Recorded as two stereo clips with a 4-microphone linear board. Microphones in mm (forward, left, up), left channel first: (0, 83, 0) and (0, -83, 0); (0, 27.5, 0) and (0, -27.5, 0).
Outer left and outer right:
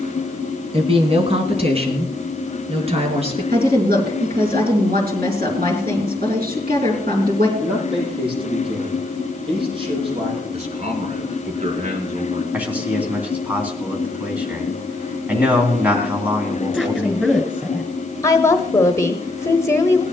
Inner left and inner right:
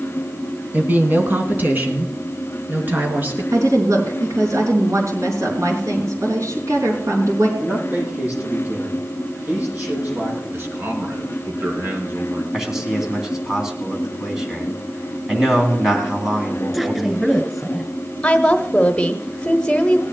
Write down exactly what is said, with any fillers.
There being no competition, no time or space. I didn't look because I didn't want to mess up my things, but I should get her from the way. Do not make haste to begin. Haste shows lack of... His comrades put their hands over... I shall see as much as possible of the glacier. I know not how long it will hold. I love Willoughby. Sincerely...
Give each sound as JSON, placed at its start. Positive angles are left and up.
{"t": 0.7, "sound": "a woman speaking", "side_deg": -35, "distance_m": 2.0}
{"t": 3.5, "sound": "a woman speaking", "side_deg": -70, "distance_m": 3.5}
{"t": 7.6, "sound": "a man speaking", "side_deg": -35, "distance_m": 8.5}
{"t": 10.5, "sound": "a man speaking", "side_deg": -40, "distance_m": 3.5}
{"t": 12.5, "sound": "a man speaking", "side_deg": -10, "distance_m": 3.0}
{"t": 16.7, "sound": "a woman speaking", "side_deg": -5, "distance_m": 1.9}
{"t": 18.2, "sound": "a woman speaking", "side_deg": 20, "distance_m": 0.9}